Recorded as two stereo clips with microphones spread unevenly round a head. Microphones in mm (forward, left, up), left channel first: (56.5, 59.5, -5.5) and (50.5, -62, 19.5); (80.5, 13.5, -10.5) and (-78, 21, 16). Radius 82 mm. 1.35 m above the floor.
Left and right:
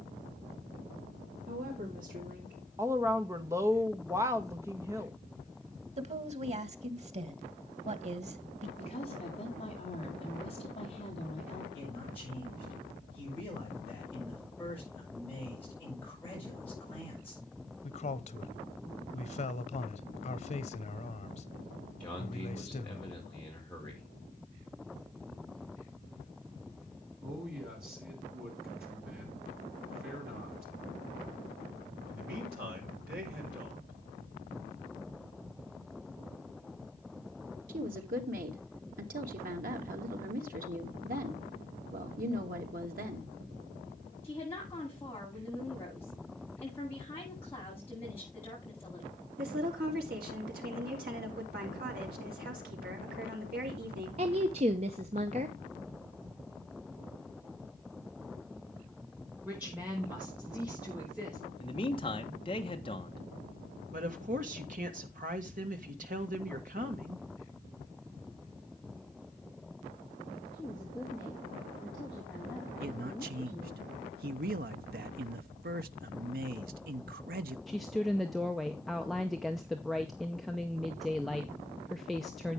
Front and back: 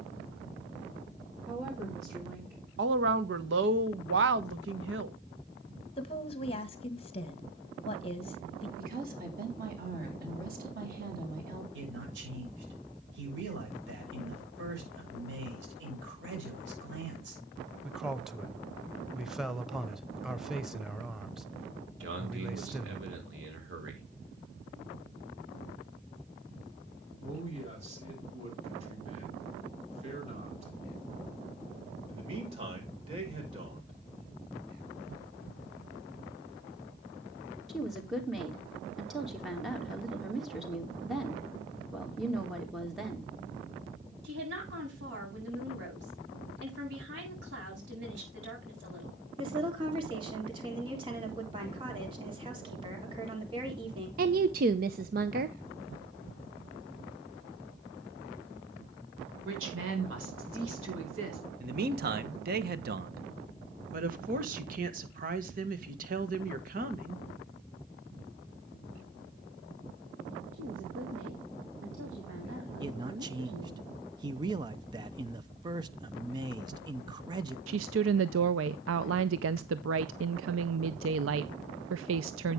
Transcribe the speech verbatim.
However, Mister Wink, all around were low, wild-looking hills. Suppose we ask instead, what is the... Because I bent my arm and rested my hand on my elbow. It had not changed. He realized that in the first amazed, incredulous glance. We crawled to it. We fell upon it, our face in our arms. John Dean was still. Evidently in a hurry. Oh yes, it would, countryman. Fear not. In the meantime, day had dawned. She was a good maid, until she found out how little her mistress knew. Then, well, you know what it was then. She had not gone far when the moon rose, and from behind the clouds diminished the darkness a little. This little conversation between the new tenant of Woodbine Cottage and his housekeeper occurred on the very evening. And you too, Missus Munger. Rich men must cease to exist. In the meantime, day had dawned. But of course you can't surprise them if you tell them you're coming. She was a good maid, until she found out how it had not changed. He realized that in the first amazed, incredulous... She stood in the doorway, outlined against the bright incoming midday light, her face turned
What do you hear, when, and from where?
1.5 s a woman speaking: 110° right, 3.5 m
2.8 s a woman speaking: 165° right, 1.1 m
6.0 s a woman speaking: 60° right, 1.7 m
8.8 s a woman speaking: 145° left, 4 m
11.7 s a man speaking: 165° left, 7 m
17.8 s a man speaking: 85° left, 1.1 m
22.0 s a man speaking: 170° left, 4.5 m
27.2 s a man speaking: 130° right, 8 m
32.1 s a man speaking: 125° right, 5 m
37.7 s a woman speaking: 95° right, 2.5 m
44.2 s a woman speaking: 165° left, 8 m
49.4 s a woman speaking: 120° right, 3.5 m
54.2 s a woman speaking: 145° right, 0.6 m
59.5 s a woman speaking: 175° right, 5 m
61.6 s a man speaking: 145° left, 1.2 m
63.9 s a woman speaking: 140° right, 1.6 m
70.5 s a woman speaking: 175° left, 2.5 m
72.8 s a man speaking: 115° right, 0.6 m
77.7 s a woman speaking: 175° left, 0.5 m